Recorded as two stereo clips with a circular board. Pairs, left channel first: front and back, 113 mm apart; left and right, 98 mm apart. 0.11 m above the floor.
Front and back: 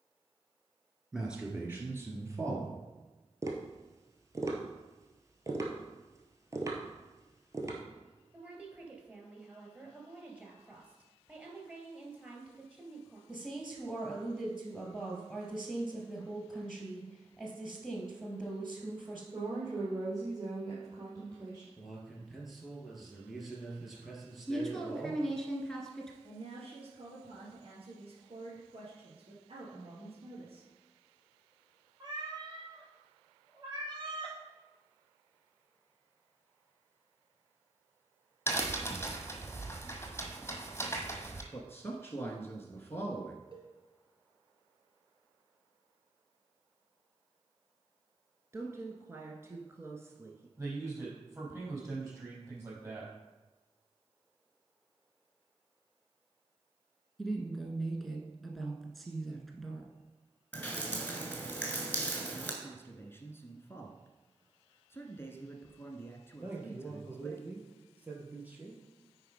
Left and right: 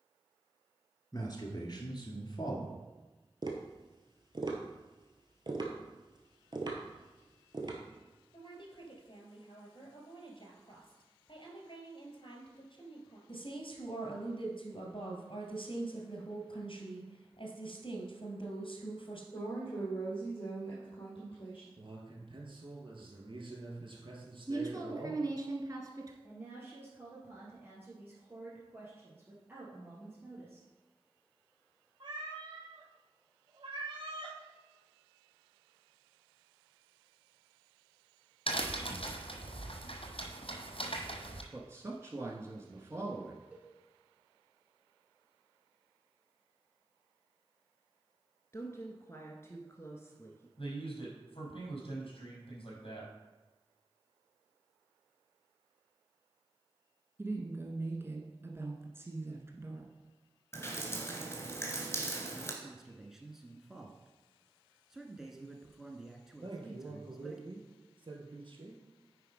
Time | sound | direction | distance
1.1 | a man speaking | 100° left | 1.6 m
3.4 | tapping | 120° right | 1.5 m
8.3 | a woman speaking | 105° left | 2.5 m
13.3 | a woman speaking | 95° left | 2 m
19.3 | a woman speaking | 125° left | 4 m
21.8 | a man speaking | 90° right | 2.5 m
24.5 | a woman speaking | 80° right | 1.8 m
26.2 | a woman speaking | 160° right | 2.5 m
32.0 | a cat meowing | 125° right | 3 m
38.5 | a crack | 70° left | 1.2 m
41.5 | a man speaking | 50° right | 1.3 m
43.5 | a cowbell | 165° right | 2 m
48.5 | a woman speaking | 130° left | 1.3 m
50.6 | a man speaking | 115° left | 3.5 m
57.2 | a woman speaking | 85° right | 1.3 m
60.5 | dripping | 60° left | 1.9 m
62.6 | a man speaking | 10° right | 1.1 m
66.4 | a man speaking | 105° right | 2.5 m